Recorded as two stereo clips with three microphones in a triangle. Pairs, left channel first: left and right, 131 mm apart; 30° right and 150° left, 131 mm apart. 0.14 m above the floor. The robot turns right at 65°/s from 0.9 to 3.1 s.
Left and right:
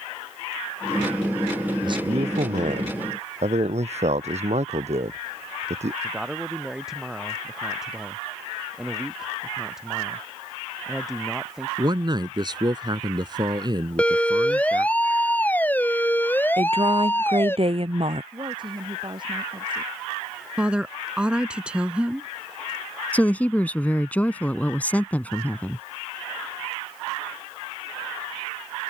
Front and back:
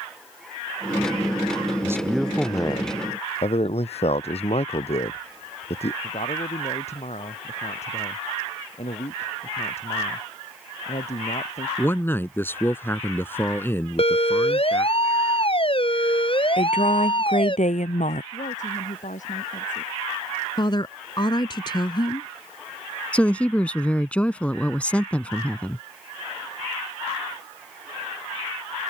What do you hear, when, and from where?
1.8 s a man speaking: 145° right; by 5.9 s 65° right
6.0 s a man speaking: 5° right
11.8 s a man speaking: 90° right
14.0 s a siren: 10° left; by 17.6 s 15° left
16.6 s a woman speaking: 50° right
18.3 s a woman speaking: 40° right
20.6 s a woman speaking: 10° right
23.1 s a woman speaking: 30° left